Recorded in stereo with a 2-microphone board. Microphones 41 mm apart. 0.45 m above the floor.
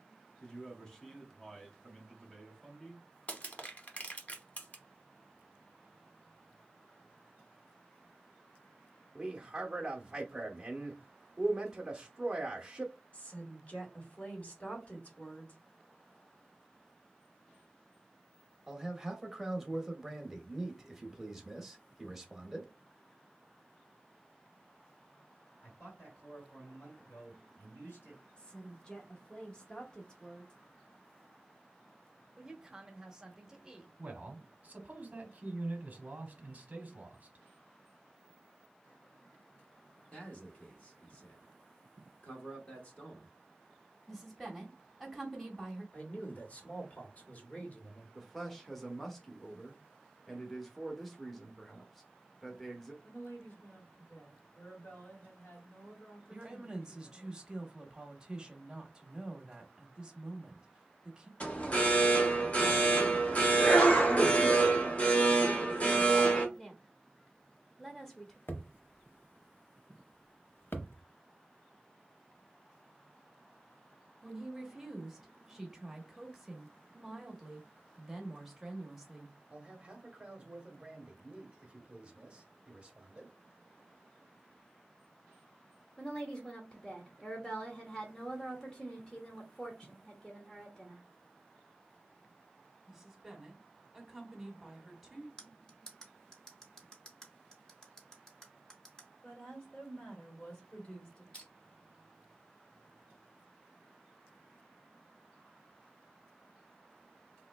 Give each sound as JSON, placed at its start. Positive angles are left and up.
{"t": 0.4, "sound": "a man speaking", "side_deg": 15, "distance_m": 1.1}
{"t": 3.3, "sound": "crushing", "side_deg": 35, "distance_m": 0.7}
{"t": 9.2, "sound": "a man speaking", "side_deg": -15, "distance_m": 0.7}
{"t": 13.1, "sound": "a woman speaking", "side_deg": 35, "distance_m": 2.0}
{"t": 18.7, "sound": "a man speaking", "side_deg": -5, "distance_m": 0.9}
{"t": 25.6, "sound": "a man speaking", "side_deg": 65, "distance_m": 2.5}
{"t": 28.4, "sound": "a woman speaking", "side_deg": 20, "distance_m": 0.8}
{"t": 32.4, "sound": "a woman speaking", "side_deg": -15, "distance_m": 0.8}
{"t": 34.0, "sound": "a man speaking", "side_deg": -40, "distance_m": 1.0}
{"t": 40.1, "sound": "a man speaking", "side_deg": 35, "distance_m": 1.5}
{"t": 44.1, "sound": "a woman speaking", "side_deg": 0, "distance_m": 1.1}
{"t": 45.9, "sound": "a man speaking", "side_deg": 35, "distance_m": 1.2}
{"t": 48.1, "sound": "a man speaking", "side_deg": 5, "distance_m": 0.8}
{"t": 53.0, "sound": "a woman speaking", "side_deg": 65, "distance_m": 2.0}
{"t": 56.3, "sound": "a woman speaking", "side_deg": -15, "distance_m": 0.9}
{"t": 61.4, "sound": "an alarm", "side_deg": 30, "distance_m": 0.8}
{"t": 66.6, "sound": "a woman speaking", "side_deg": 15, "distance_m": 0.8}
{"t": 68.5, "sound": "hammering", "side_deg": 55, "distance_m": 0.6}
{"t": 74.2, "sound": "a woman speaking", "side_deg": -5, "distance_m": 1.0}
{"t": 79.5, "sound": "a man speaking", "side_deg": -25, "distance_m": 1.0}
{"t": 86.0, "sound": "a woman speaking", "side_deg": 25, "distance_m": 1.0}
{"t": 92.9, "sound": "a woman speaking", "side_deg": 0, "distance_m": 1.3}
{"t": 95.4, "sound": "cutlery clinking", "side_deg": 15, "distance_m": 1.0}
{"t": 99.2, "sound": "a woman speaking", "side_deg": 40, "distance_m": 1.2}
{"t": 101.3, "sound": "crushing", "side_deg": 30, "distance_m": 1.5}